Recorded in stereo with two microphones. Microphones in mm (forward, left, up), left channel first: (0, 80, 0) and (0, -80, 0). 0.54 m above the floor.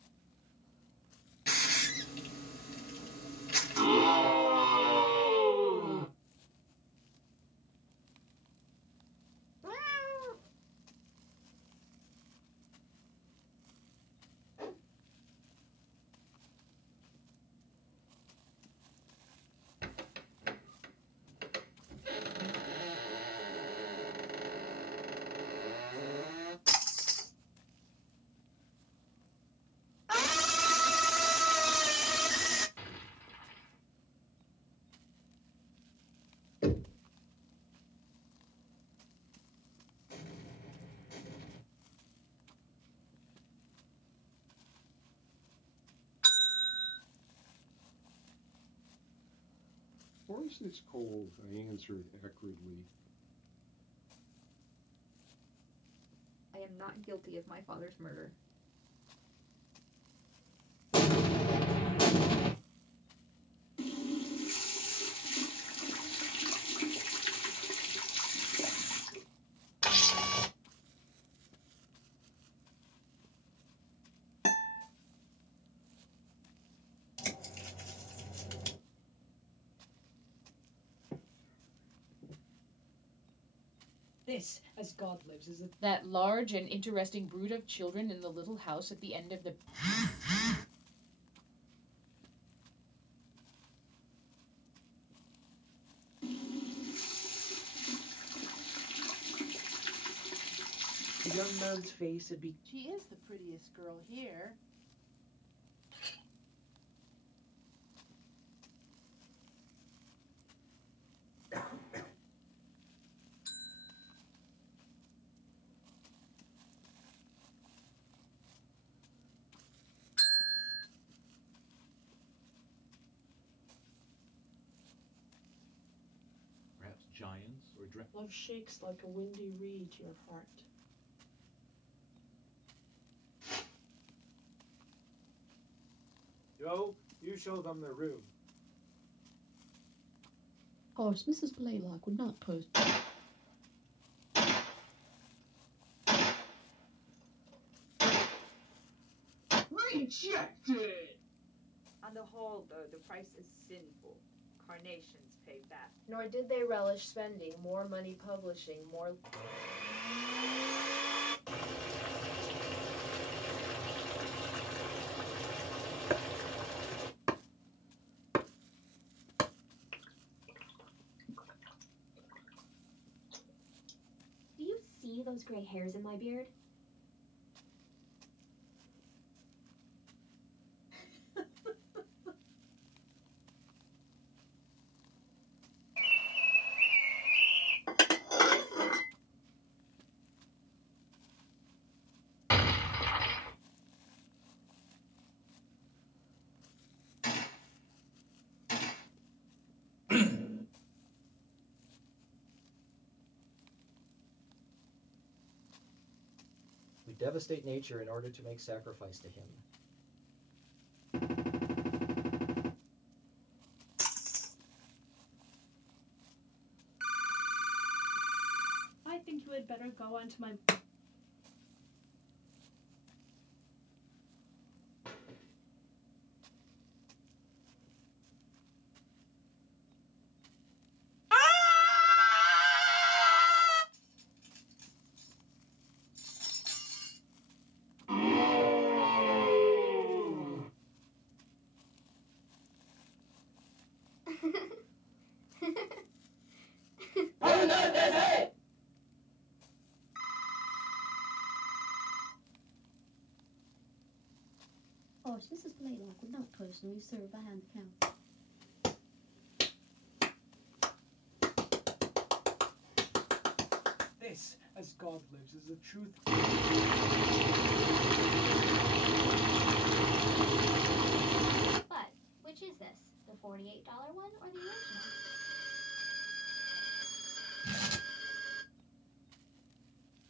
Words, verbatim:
Why is this called answered accurately? I am not guilty of my father's murder. This, as God lives, is a... That large and interesting brood of children in the little house at the end of the... The young man's face had be... She is the prettiest girl here. Giants or dra- Love shakes like a windy reed your heart. Joe, you show them their room. Of course, Missus Blaylock would not pose. Rejected! On the whole, though, the price is sinful. Carnations pay back. Nor did they relish spending more money publishing more. Do you see those gray hairs in my beard? We devastate nature in order to make sacrifice to him. I think you had better go on to my... Of course, Missus Blaylock would not personally serve behind the counter. This, as God lives, is the truth. But, which is this? The forty-eight dollar one or the original?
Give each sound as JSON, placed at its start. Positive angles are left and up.
{"t": 1.5, "sound": "a hiss", "side_deg": 75, "distance_m": 1.0}
{"t": 3.8, "sound": "a scream", "side_deg": -30, "distance_m": 1.2}
{"t": 9.6, "sound": "a cat meowing", "side_deg": -10, "distance_m": 0.8}
{"t": 14.6, "sound": "a whoosh", "side_deg": 15, "distance_m": 1.7}
{"t": 19.8, "sound": "a squeak", "side_deg": -70, "distance_m": 0.5}
{"t": 26.7, "sound": "a splash", "side_deg": 10, "distance_m": 1.3}
{"t": 30.1, "sound": "a scream", "side_deg": 0, "distance_m": 0.7}
{"t": 32.8, "sound": "an explosion", "side_deg": 10, "distance_m": 0.9}
{"t": 36.6, "sound": "knocking", "side_deg": 65, "distance_m": 1.2}
{"t": 40.1, "sound": "an explosion", "side_deg": 75, "distance_m": 1.2}
{"t": 46.2, "sound": "a bell", "side_deg": 10, "distance_m": 2.0}
{"t": 50.3, "sound": "a man speaking", "side_deg": 35, "distance_m": 0.7}
{"t": 56.5, "sound": "a woman speaking", "side_deg": -20, "distance_m": 1.3}
{"t": 60.9, "sound": "an explosion", "side_deg": 30, "distance_m": 0.9}
{"t": 63.8, "sound": "a running tap", "side_deg": 35, "distance_m": 0.7}
{"t": 69.8, "sound": "a camera shutter", "side_deg": 10, "distance_m": 1.2}
{"t": 74.5, "sound": "a guitar", "side_deg": 45, "distance_m": 0.7}
{"t": 77.2, "sound": "a bird", "side_deg": 20, "distance_m": 2.0}
{"t": 81.1, "sound": "footsteps", "side_deg": 0, "distance_m": 0.6}
{"t": 84.3, "sound": "a man speaking", "side_deg": 45, "distance_m": 1.5}
{"t": 85.8, "sound": "a woman speaking", "side_deg": -30, "distance_m": 0.7}
{"t": 89.7, "sound": "a phone buzzing", "side_deg": 5, "distance_m": 0.7}
{"t": 96.2, "sound": "a running tap", "side_deg": 35, "distance_m": 0.6}
{"t": 101.2, "sound": "a woman speaking", "side_deg": -10, "distance_m": 0.9}
{"t": 102.7, "sound": "a woman speaking", "side_deg": -30, "distance_m": 0.8}
{"t": 105.9, "sound": "a clink", "side_deg": 25, "distance_m": 1.4}
{"t": 111.5, "sound": "a cough", "side_deg": 25, "distance_m": 2.5}
{"t": 113.5, "sound": "a bell", "side_deg": 70, "distance_m": 1.4}
{"t": 120.2, "sound": "a bell", "side_deg": 10, "distance_m": 2.0}
{"t": 126.8, "sound": "a man speaking", "side_deg": 10, "distance_m": 1.8}
{"t": 128.1, "sound": "a woman speaking", "side_deg": 45, "distance_m": 1.6}
{"t": 133.4, "sound": "a whoosh", "side_deg": 5, "distance_m": 1.3}
{"t": 136.6, "sound": "a man speaking", "side_deg": 15, "distance_m": 1.9}
{"t": 141.0, "sound": "a woman speaking", "side_deg": -25, "distance_m": 0.7}
{"t": 142.7, "sound": "a gunshot", "side_deg": 40, "distance_m": 1.6}
{"t": 149.7, "sound": "a woman speaking", "side_deg": -25, "distance_m": 1.0}
{"t": 152.0, "sound": "a woman speaking", "side_deg": 5, "distance_m": 1.4}
{"t": 156.1, "sound": "a woman speaking", "side_deg": 25, "distance_m": 1.8}
{"t": 159.2, "sound": "a blender", "side_deg": 10, "distance_m": 1.2}
{"t": 161.5, "sound": "boiling", "side_deg": 5, "distance_m": 1.9}
{"t": 166.1, "sound": "chopping", "side_deg": -20, "distance_m": 0.9}
{"t": 169.9, "sound": "a gasp", "side_deg": 35, "distance_m": 1.1}
{"t": 174.6, "sound": "a woman speaking", "side_deg": 45, "distance_m": 1.6}
{"t": 180.9, "sound": "a giggle", "side_deg": 25, "distance_m": 1.6}
{"t": 186.0, "sound": "a bird", "side_deg": 30, "distance_m": 1.8}
{"t": 187.9, "sound": "dishes clattering", "side_deg": 25, "distance_m": 0.7}
{"t": 192.5, "sound": "an explosion", "side_deg": 20, "distance_m": 1.3}
{"t": 197.2, "sound": "a gunshot", "side_deg": 50, "distance_m": 1.3}
{"t": 200.1, "sound": "throat clearing", "side_deg": -15, "distance_m": 1.5}
{"t": 207.1, "sound": "a man speaking", "side_deg": -20, "distance_m": 2.0}
{"t": 211.1, "sound": "a gunshot", "side_deg": 50, "distance_m": 1.2}
{"t": 214.0, "sound": "a splash", "side_deg": -15, "distance_m": 1.8}
{"t": 217.0, "sound": "a phone ringing", "side_deg": -5, "distance_m": 0.6}
{"t": 219.1, "sound": "a woman speaking", "side_deg": 45, "distance_m": 1.1}
{"t": 220.7, "sound": "chopping", "side_deg": 50, "distance_m": 0.6}
{"t": 225.1, "sound": "a squeak", "side_deg": 10, "distance_m": 0.8}
{"t": 231.3, "sound": "a scream", "side_deg": 0, "distance_m": 0.9}
{"t": 233.9, "sound": "cutlery clinking", "side_deg": 10, "distance_m": 2.0}
{"t": 238.1, "sound": "a scream", "side_deg": -25, "distance_m": 0.7}
{"t": 244.3, "sound": "a giggle", "side_deg": 25, "distance_m": 2.0}
{"t": 247.4, "sound": "a shout", "side_deg": -10, "distance_m": 1.1}
{"t": 250.2, "sound": "a phone ringing", "side_deg": 0, "distance_m": 1.9}
{"t": 255.2, "sound": "a woman speaking", "side_deg": -15, "distance_m": 1.9}
{"t": 258.0, "sound": "a clap", "side_deg": 45, "distance_m": 1.7}
{"t": 264.2, "sound": "a man speaking", "side_deg": -15, "distance_m": 1.5}
{"t": 266.3, "sound": "boiling", "side_deg": -35, "distance_m": 0.6}
{"t": 271.9, "sound": "a woman speaking", "side_deg": 30, "distance_m": 2.0}
{"t": 274.6, "sound": "a violin", "side_deg": 0, "distance_m": 0.5}
{"t": 277.6, "sound": "tearing paper", "side_deg": -30, "distance_m": 1.2}